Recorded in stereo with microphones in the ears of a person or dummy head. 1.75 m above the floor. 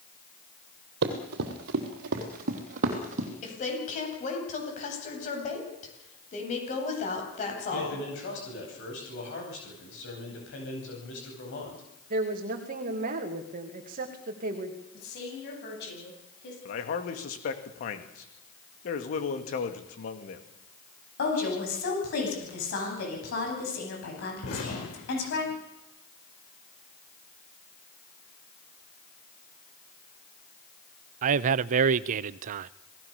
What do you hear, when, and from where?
1.0 s running footsteps: 55° right (ahead or behind), 3 m; by 3.3 s 35° right (ahead or behind), 4 m
3.4 s a woman speaking: 50° left (ahead or behind), 9 m
7.7 s a man speaking: 85° left, 10 m
12.1 s a woman speaking: 40° right (ahead or behind), 3 m
14.9 s a woman speaking: 65° left (ahead or behind), 10 m
16.6 s a man speaking: 60° left (ahead or behind), 2.5 m
21.2 s a woman speaking: 75° left (ahead or behind), 9.5 m
24.4 s an explosion: 60° left (ahead or behind), 4.5 m
31.2 s a man speaking: 40° right (ahead or behind), 0.6 m